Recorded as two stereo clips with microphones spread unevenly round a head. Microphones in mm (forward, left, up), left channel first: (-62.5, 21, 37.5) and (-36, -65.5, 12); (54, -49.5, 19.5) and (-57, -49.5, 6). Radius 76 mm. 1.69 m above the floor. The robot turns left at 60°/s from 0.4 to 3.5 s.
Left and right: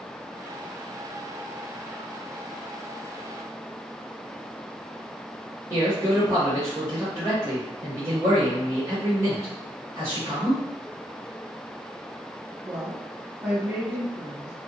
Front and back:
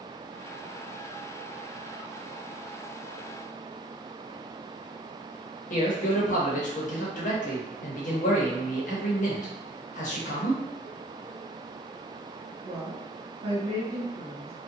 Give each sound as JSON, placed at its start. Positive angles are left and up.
{"t": 5.7, "sound": "a man speaking", "azimuth_deg": 0, "distance_m": 0.8}
{"t": 12.7, "sound": "a woman speaking", "azimuth_deg": -150, "distance_m": 1.4}